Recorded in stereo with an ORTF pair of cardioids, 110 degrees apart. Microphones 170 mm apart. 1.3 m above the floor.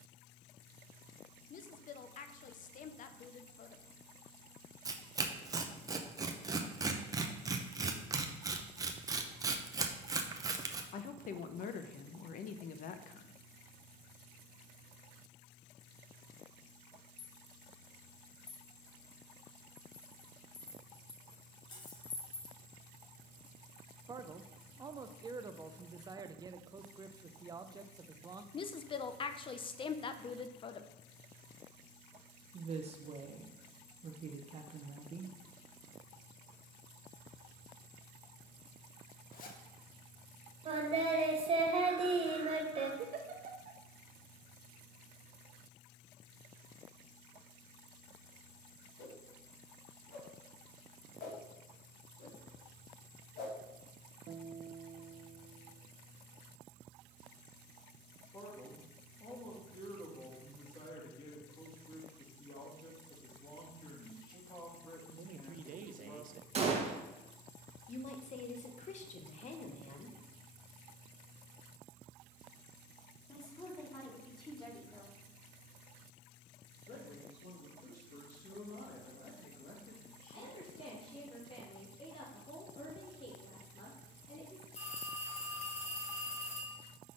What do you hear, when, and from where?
1.5 s a woman speaking: 55° left, 0.7 m
4.8 s tearing paper: 20° right, 0.7 m
10.9 s a woman speaking: 55° left, 0.7 m
17.2 s a rattle: 25° left, 0.8 m
21.7 s cutlery clinking: 25° left, 1.4 m
24.1 s a man speaking: 25° right, 0.6 m
28.5 s a woman speaking: 30° left, 0.6 m
32.5 s a woman speaking: 35° right, 0.7 m
39.3 s a zipper: 60° left, 1.1 m
40.6 s singing: 35° right, 1.7 m
43.0 s a giggle: 65° right, 1.0 m
49.0 s a whoosh: 55° left, 3.5 m
54.3 s a guitar: 45° right, 0.8 m
58.3 s a man speaking: 25° left, 2.5 m
65.2 s a man speaking: 50° right, 0.6 m
66.5 s a gunshot: 40° right, 1.2 m
67.9 s a woman speaking: 45° left, 1.0 m
73.3 s a woman speaking: 30° left, 3 m
76.9 s a man speaking: 65° left, 3 m
80.3 s a woman speaking: 30° left, 2.5 m
84.7 s a phone ringing: 40° left, 2.5 m